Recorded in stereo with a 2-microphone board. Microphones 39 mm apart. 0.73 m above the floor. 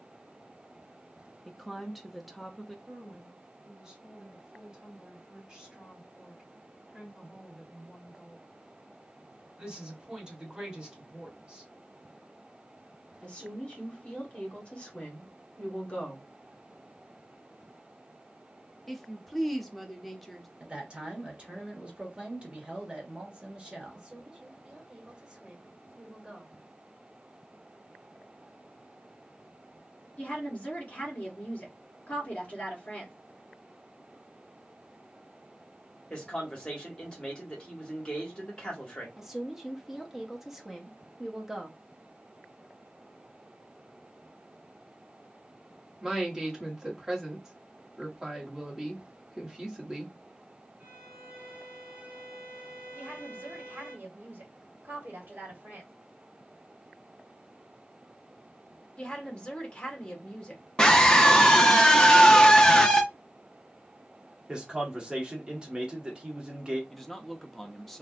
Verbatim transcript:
He climbed to the top of the... Irwin, who was holding a full tumbler of rich, strong port, crammed the whole of it in one gulp. This is a point of the greatest importance. As soon as you feel able to swim, we will go. If you please, Mother Nature. At that time, a tournament was proclaimed to be held at Mont Saint-Michel. As soon as you feel able to swim, we will go. You had an absurd academy of music, copied after that of France. His conversation intimated that he was engaged in the cattle trade. As soon as you feel able to swim, we will go. My engagements at present, replied Willoughby, confusedly. You had an absurd academy of music, copied after that of France. You had an absurd academy of music. His conversation intimated that he was engaged. He does not look upon himself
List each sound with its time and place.
1.4 s a woman speaking: centre (ahead or behind), 0.5 m
2.9 s a woman speaking: 15° right (ahead or behind), 2.5 m
9.6 s a woman speaking: 10° right (ahead or behind), 2.5 m
13.2 s a woman speaking: 30° left (ahead or behind), 1.6 m
18.9 s a woman speaking: 5° left (ahead or behind), 0.8 m
20.6 s a man speaking: 25° right (ahead or behind), 1.3 m
23.9 s a woman speaking: 10° right (ahead or behind), 2 m
30.2 s a woman speaking: 35° left (ahead or behind), 1.8 m
36.1 s a man speaking: 20° left (ahead or behind), 1.8 m
39.2 s a woman speaking: 5° right (ahead or behind), 0.8 m
46.0 s a woman speaking: 10° right (ahead or behind), 1.5 m
50.8 s a violin: 45° right (ahead or behind), 1.4 m
53.0 s a woman speaking: 50° right (ahead or behind), 1.4 m
59.0 s a woman speaking: 20° left (ahead or behind), 1.1 m
60.8 s a scream: 20° left (ahead or behind), 0.6 m
64.5 s a man speaking: 20° right (ahead or behind), 1.5 m
66.9 s a man speaking: 5° left (ahead or behind), 0.6 m